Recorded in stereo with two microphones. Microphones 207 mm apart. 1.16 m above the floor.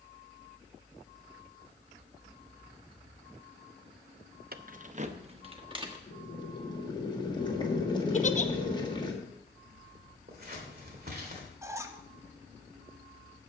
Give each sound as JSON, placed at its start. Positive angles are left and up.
{"t": 4.5, "sound": "keys jangling", "side_deg": -45, "distance_m": 0.6}
{"t": 6.1, "sound": "boiling", "side_deg": 20, "distance_m": 1.5}
{"t": 8.1, "sound": "a giggle", "side_deg": 35, "distance_m": 0.7}
{"t": 10.3, "sound": "scissors", "side_deg": -50, "distance_m": 2.5}
{"t": 11.6, "sound": "a squeak", "side_deg": -15, "distance_m": 0.7}